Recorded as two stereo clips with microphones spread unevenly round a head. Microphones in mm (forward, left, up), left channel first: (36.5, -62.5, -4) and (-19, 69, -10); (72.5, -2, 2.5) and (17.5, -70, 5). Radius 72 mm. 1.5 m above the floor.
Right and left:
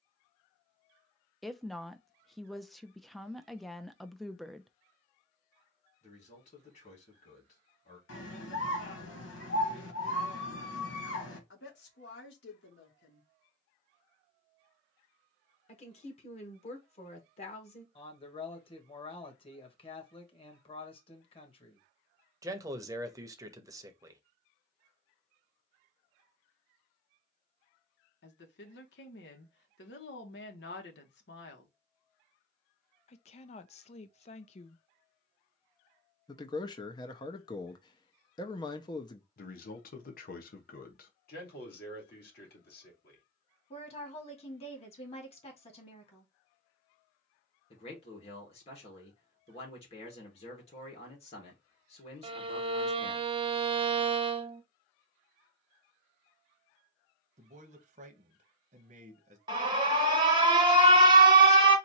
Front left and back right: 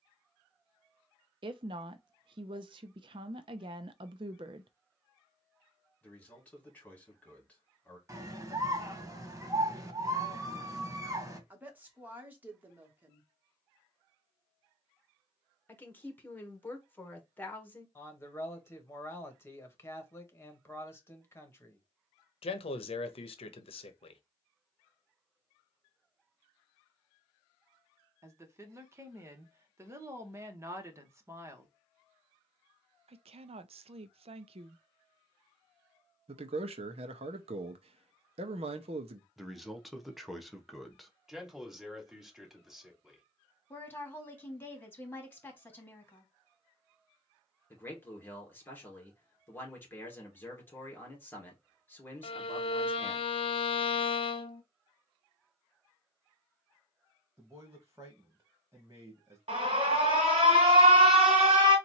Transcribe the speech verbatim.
If not, he was to become again a bluebird. The results of the choice of goods are... I bet Squires did the milking. I can keep you in work for a thousand... On the relative morality of Catholic and Protestant country. Gentle is Zarathustra to the sickly. As the fiddler came in, the little old man nodded and smiled. I cannot sleep, thank you. But the grocer had a heart of gold, ever mindful of the, the results of the choice of goods. Gentle is Zarathustra to the sickly. Were it our holy King David's, we might expect such a miracle. The great blue hill, especially, the one which bears an observatory on its summit, swims above one's head. The boy looked frightened and made a...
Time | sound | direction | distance
1.4 | a woman speaking | 155° right | 0.5 m
6.0 | a man speaking | 20° right | 2.5 m
8.1 | a scream | 75° right | 1.9 m
11.5 | a woman speaking | 60° right | 1.8 m
15.7 | a woman speaking | 20° right | 1.5 m
17.9 | a man speaking | 15° right | 1.6 m
22.4 | a man speaking | 45° left | 0.8 m
28.2 | a woman speaking | 70° right | 1.4 m
33.1 | a woman speaking | 120° right | 0.6 m
36.3 | a man speaking | 130° right | 0.7 m
39.4 | a man speaking | 40° right | 0.8 m
41.3 | a man speaking | 45° right | 2.5 m
43.7 | a woman speaking | 20° right | 2 m
47.7 | a man speaking | 15° right | 2.5 m
52.2 | a violin | 60° left | 0.5 m
57.4 | a man speaking | 160° left | 0.9 m
59.5 | an alarm | 175° left | 0.9 m